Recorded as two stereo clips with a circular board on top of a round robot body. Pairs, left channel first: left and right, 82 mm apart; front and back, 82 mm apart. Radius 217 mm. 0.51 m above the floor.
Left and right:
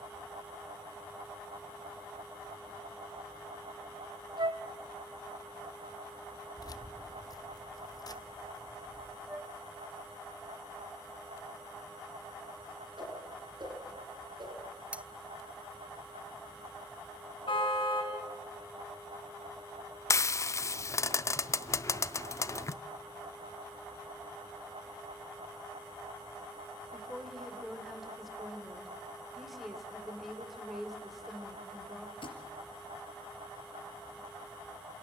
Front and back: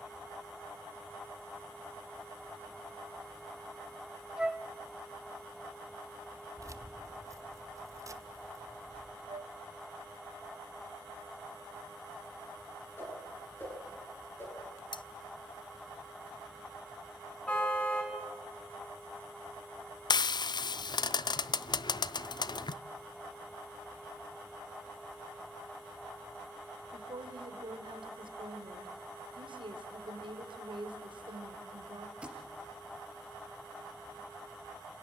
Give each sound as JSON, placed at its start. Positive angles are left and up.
{"t": 4.4, "sound": "a flute", "azimuth_deg": -100, "distance_m": 1.2}
{"t": 6.6, "sound": "keys jangling", "azimuth_deg": 130, "distance_m": 1.3}
{"t": 9.3, "sound": "a flute", "azimuth_deg": -170, "distance_m": 0.9}
{"t": 13.0, "sound": "a whoosh", "azimuth_deg": -65, "distance_m": 9.5}
{"t": 14.9, "sound": "cutlery clinking", "azimuth_deg": -15, "distance_m": 0.9}
{"t": 17.5, "sound": "a car horn", "azimuth_deg": 75, "distance_m": 4.5}
{"t": 20.1, "sound": "frying", "azimuth_deg": 35, "distance_m": 0.5}
{"t": 26.9, "sound": "a woman speaking", "azimuth_deg": 180, "distance_m": 3.0}
{"t": 32.2, "sound": "a thud", "azimuth_deg": 100, "distance_m": 4.0}